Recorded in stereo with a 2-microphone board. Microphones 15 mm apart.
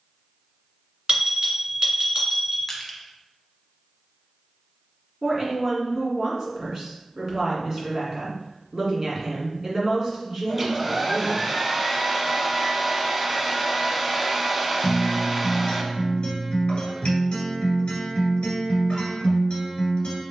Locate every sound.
1.1 s a bell: 50° right (ahead or behind), 2 m
2.7 s crushing: 20° left (ahead or behind), 0.8 m
5.2 s a woman speaking: 25° right (ahead or behind), 1.9 m
10.5 s a hair dryer: 5° right (ahead or behind), 0.5 m
14.8 s a guitar: 65° left (ahead or behind), 1.6 m